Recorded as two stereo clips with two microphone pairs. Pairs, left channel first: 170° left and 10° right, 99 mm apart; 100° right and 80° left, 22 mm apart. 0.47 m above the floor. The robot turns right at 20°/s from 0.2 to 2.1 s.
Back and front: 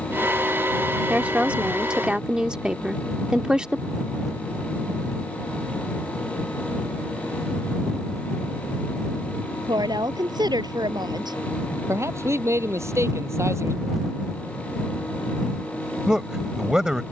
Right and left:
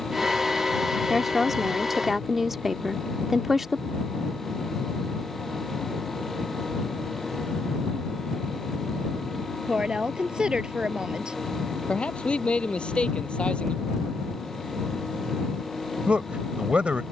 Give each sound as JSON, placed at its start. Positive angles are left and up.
{"t": 1.1, "sound": "a woman speaking", "azimuth_deg": 35}
{"t": 9.7, "sound": "a woman speaking", "azimuth_deg": 35}
{"t": 11.9, "sound": "a man speaking", "azimuth_deg": -75}
{"t": 16.1, "sound": "a man speaking", "azimuth_deg": 70}